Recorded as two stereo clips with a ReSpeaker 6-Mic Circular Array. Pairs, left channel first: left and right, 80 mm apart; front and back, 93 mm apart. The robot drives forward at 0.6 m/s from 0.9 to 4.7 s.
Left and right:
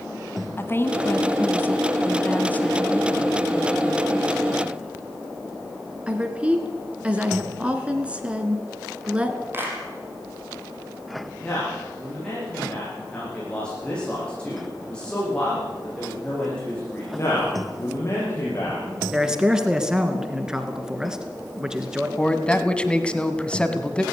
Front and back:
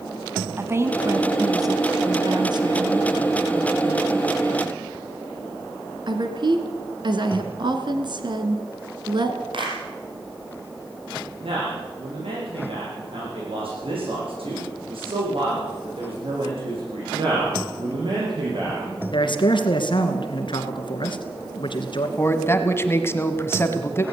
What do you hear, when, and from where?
0.6 s a woman speaking: 135° left, 1.5 m; by 4.8 s 165° left, 3.5 m
6.1 s a woman speaking: 165° right, 2.5 m
9.5 s a clap: 150° right, 4.5 m
11.4 s a man speaking: 170° left, 9.5 m
17.1 s a man speaking: 145° left, 6 m
19.1 s a man speaking: 10° right, 2.5 m
22.2 s a man speaking: 30° left, 1.5 m